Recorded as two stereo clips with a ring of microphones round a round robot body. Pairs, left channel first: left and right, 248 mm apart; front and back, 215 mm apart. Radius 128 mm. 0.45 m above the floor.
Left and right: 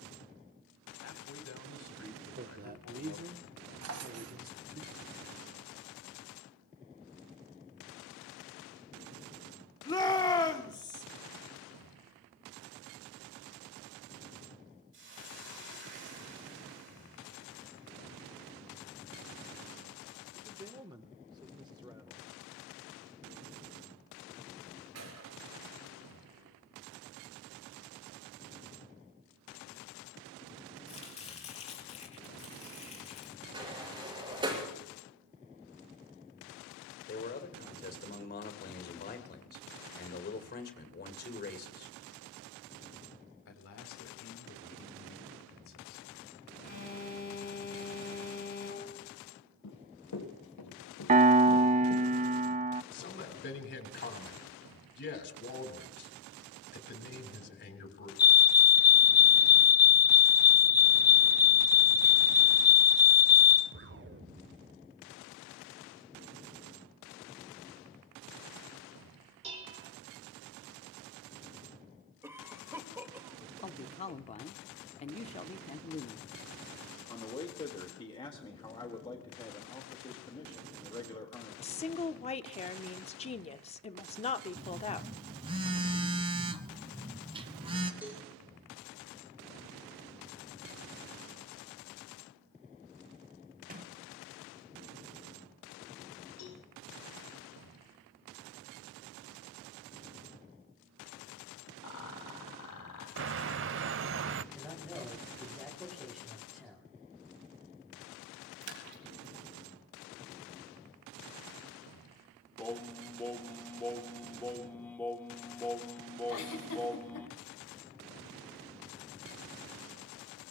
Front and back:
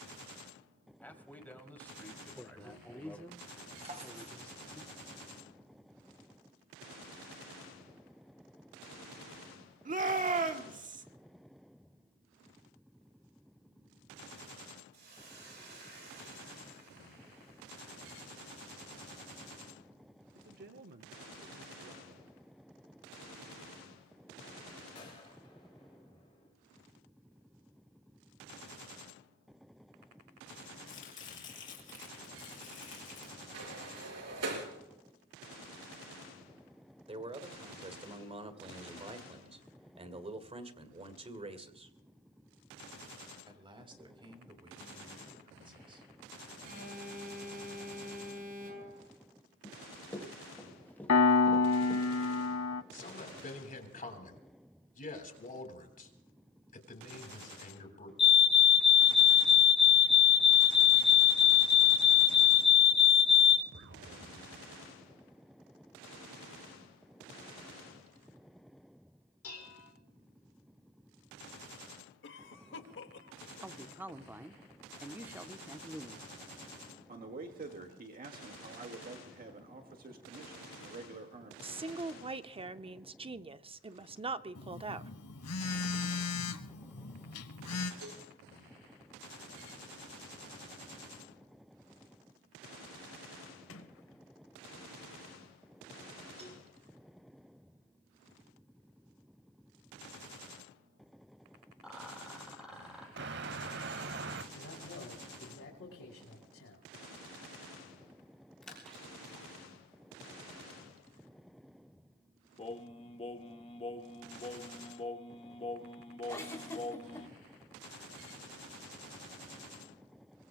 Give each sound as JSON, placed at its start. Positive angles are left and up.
{"t": 1.0, "sound": "a man speaking", "azimuth_deg": 80, "distance_m": 4.0}
{"t": 2.4, "sound": "a man speaking", "azimuth_deg": -80, "distance_m": 0.9}
{"t": 3.8, "sound": "a drawer", "azimuth_deg": -115, "distance_m": 1.6}
{"t": 9.8, "sound": "a shout", "azimuth_deg": 155, "distance_m": 1.6}
{"t": 14.9, "sound": "a hiss", "azimuth_deg": -130, "distance_m": 8.0}
{"t": 20.4, "sound": "a man speaking", "azimuth_deg": -160, "distance_m": 1.1}
{"t": 24.9, "sound": "a gunshot", "azimuth_deg": -70, "distance_m": 5.5}
{"t": 30.9, "sound": "chopping", "azimuth_deg": 25, "distance_m": 4.0}
{"t": 33.5, "sound": "a sliding door", "azimuth_deg": -160, "distance_m": 5.5}
{"t": 37.1, "sound": "a man speaking", "azimuth_deg": 125, "distance_m": 2.0}
{"t": 43.5, "sound": "a man speaking", "azimuth_deg": 115, "distance_m": 3.0}
{"t": 46.6, "sound": "an alarm", "azimuth_deg": 135, "distance_m": 4.0}
{"t": 49.6, "sound": "running footsteps", "azimuth_deg": 70, "distance_m": 5.0}
{"t": 51.1, "sound": "a piano", "azimuth_deg": -30, "distance_m": 0.5}
{"t": 52.9, "sound": "a man speaking", "azimuth_deg": 45, "distance_m": 3.5}
{"t": 58.2, "sound": "a fire alarm", "azimuth_deg": 30, "distance_m": 1.8}
{"t": 63.7, "sound": "an explosion", "azimuth_deg": -135, "distance_m": 0.6}
{"t": 69.4, "sound": "dishes clattering", "azimuth_deg": -25, "distance_m": 3.5}
{"t": 72.2, "sound": "a cough", "azimuth_deg": -10, "distance_m": 1.7}
{"t": 73.6, "sound": "a man speaking", "azimuth_deg": 110, "distance_m": 0.8}
{"t": 77.1, "sound": "a man speaking", "azimuth_deg": 155, "distance_m": 1.5}
{"t": 81.6, "sound": "a woman speaking", "azimuth_deg": 135, "distance_m": 0.8}
{"t": 84.5, "sound": "a phone buzzing", "azimuth_deg": -20, "distance_m": 0.9}
{"t": 88.0, "sound": "a cowbell", "azimuth_deg": -175, "distance_m": 5.0}
{"t": 93.7, "sound": "a sliding door", "azimuth_deg": -35, "distance_m": 0.8}
{"t": 96.4, "sound": "a cowbell", "azimuth_deg": 120, "distance_m": 6.5}
{"t": 101.8, "sound": "a rattle", "azimuth_deg": 95, "distance_m": 7.0}
{"t": 103.2, "sound": "a bird", "azimuth_deg": -130, "distance_m": 0.5}
{"t": 104.5, "sound": "a man speaking", "azimuth_deg": 0, "distance_m": 3.5}
{"t": 108.6, "sound": "a splash", "azimuth_deg": -85, "distance_m": 4.0}
{"t": 112.6, "sound": "singing", "azimuth_deg": 15, "distance_m": 1.2}
{"t": 116.3, "sound": "a giggle", "azimuth_deg": 75, "distance_m": 3.5}